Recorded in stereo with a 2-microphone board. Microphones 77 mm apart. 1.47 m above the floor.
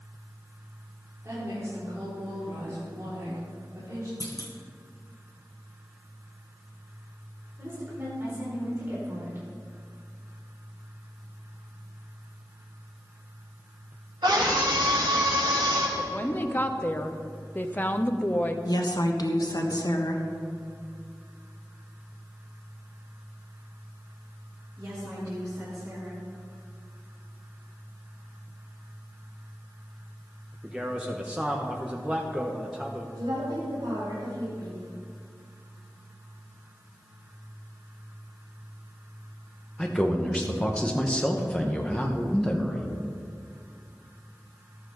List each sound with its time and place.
1.2 s a woman speaking: 35° right (ahead or behind), 5 m
4.2 s a clunk: 50° left (ahead or behind), 1.3 m
7.6 s a woman speaking: 30° right (ahead or behind), 5.5 m
14.2 s a scream: 75° right (ahead or behind), 3 m
16.0 s a woman speaking: 20° left (ahead or behind), 0.8 m
18.6 s a woman speaking: 55° left (ahead or behind), 1.3 m
24.8 s a woman speaking: 50° right (ahead or behind), 3.5 m
30.6 s a man speaking: 15° right (ahead or behind), 1.0 m
33.2 s a woman speaking: 75° right (ahead or behind), 3.5 m
39.8 s a man speaking: 15° left (ahead or behind), 1.3 m